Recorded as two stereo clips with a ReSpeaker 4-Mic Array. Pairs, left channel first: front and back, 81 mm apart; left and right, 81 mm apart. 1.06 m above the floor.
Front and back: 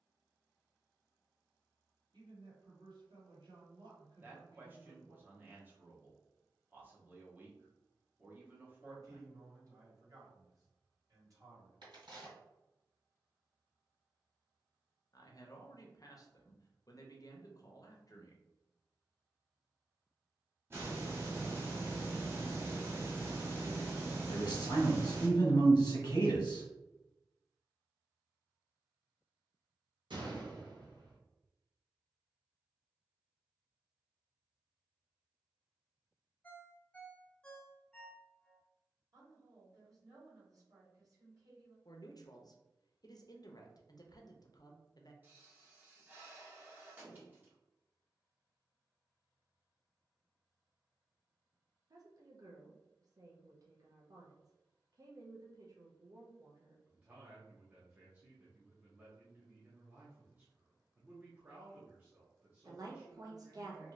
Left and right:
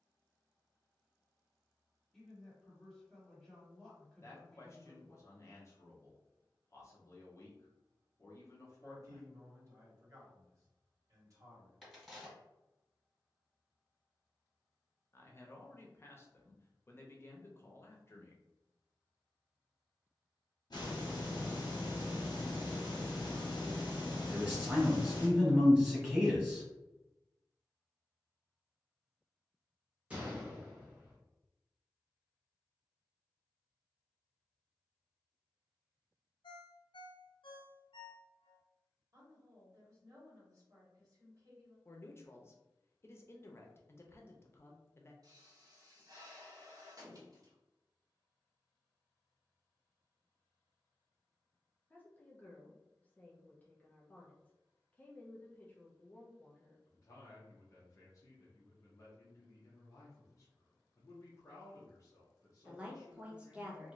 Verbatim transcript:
Even that perverse fellow John Lawton could That question was unanswerable. Possibly a weak, or even a fortnight. For a fleeting moment, I had forgotten this, and tottered. I had already passed them when they began to call after me. There is silence even among the cicadas. On the whole, there was no one of the Spartacus whom Katie looked or neutrals. It is indirect and dependent upon event. Presently a girl, say who had taken our bonnets, came in with a pitcher of warm water. In time you would then fancy that you had been let into the inner life of this girl, and would be proud of yourself that so the light points gathered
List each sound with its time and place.
2.1 s a woman speaking: straight behind, 1.8 m
4.2 s a man speaking: 125° left, 1.0 m
8.8 s a man speaking: 135° right, 1.5 m
11.8 s a crack: straight behind, 1.9 m
15.1 s a man speaking: 35° left, 0.6 m
20.7 s a hiss: 120° left, 1.2 m
24.3 s a man speaking: 20° right, 1.1 m
30.1 s a gunshot: 165° right, 1.0 m
36.4 s a ringtone: 75° left, 0.5 m
39.1 s a woman speaking: 135° right, 1.5 m
41.9 s a man speaking: 35° left, 0.6 m
45.2 s a pop: 115° right, 1.1 m
51.9 s a woman speaking: 155° left, 0.6 m
56.9 s a man speaking: 115° left, 0.8 m
62.6 s a woman speaking: 160° right, 1.0 m